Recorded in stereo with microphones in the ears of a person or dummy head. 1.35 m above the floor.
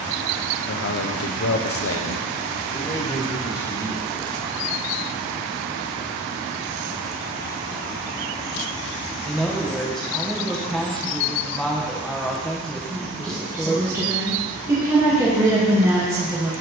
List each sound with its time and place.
0.7 s a man speaking: 65° left (ahead or behind), 0.7 m
2.7 s a man speaking: 25° left (ahead or behind), 3 m
9.2 s a woman speaking: centre (ahead or behind), 1.2 m
12.9 s a woman speaking: 10° right (ahead or behind), 1.6 m